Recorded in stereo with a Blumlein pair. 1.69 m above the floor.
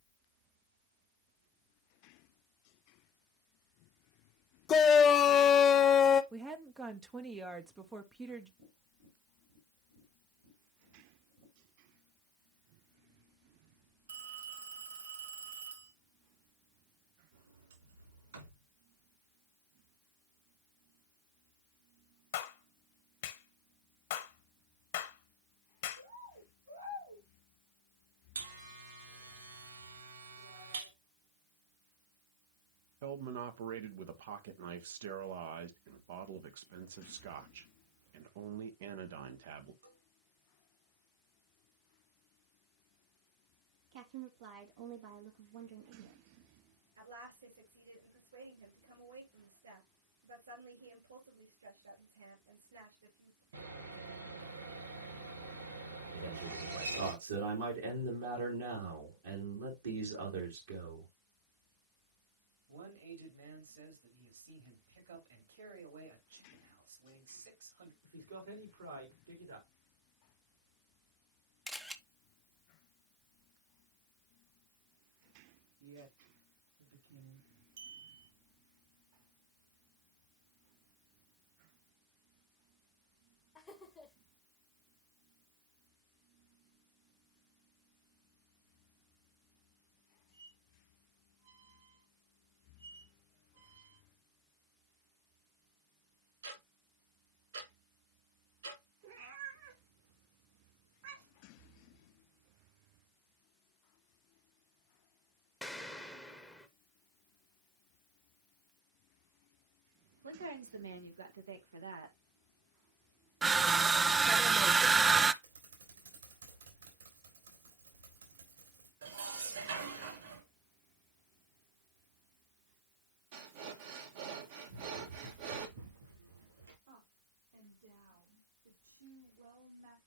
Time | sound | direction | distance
4.7 | a shout | 25° left | 0.7 m
6.3 | a woman speaking | 15° right | 0.9 m
8.6 | tapping | 60° right | 3 m
14.1 | a phone ringing | 65° right | 2 m
17.3 | a sliding door | 65° right | 4.5 m
22.3 | a clap | 55° left | 1.6 m
26.0 | a bird | 65° right | 5 m
28.4 | a buzzer | 70° right | 3 m
33.0 | a man speaking | 55° right | 1.2 m
39.8 | a bell | 65° right | 4.5 m
43.9 | a woman speaking | 55° right | 1.5 m
47.0 | a woman speaking | 65° right | 6 m
53.5 | sawing | 65° right | 6 m
56.1 | a man speaking | 70° right | 3 m
62.7 | a man speaking | 65° right | 3.5 m
68.0 | a man speaking | 70° right | 3.5 m
71.7 | a camera shutter | 5° right | 1.0 m
75.8 | a woman speaking | 60° right | 4 m
77.8 | a clink | 65° right | 4 m
83.5 | laughter | 10° left | 1.3 m
90.3 | a squeak | 65° right | 3 m
96.4 | ticking | 65° right | 5 m
99.0 | a cat meowing | 50° right | 3 m
105.6 | an explosion | 5° right | 1.2 m
110.2 | a woman speaking | 70° right | 1.6 m
113.4 | crushing | 20° right | 0.6 m
115.4 | typing on a keyboard | 65° right | 3.5 m
119.0 | dishes clattering | 60° right | 4 m
123.3 | breathing | 50° right | 1.6 m
124.7 | running footsteps | 65° right | 5.5 m
126.9 | a woman speaking | 60° right | 2.5 m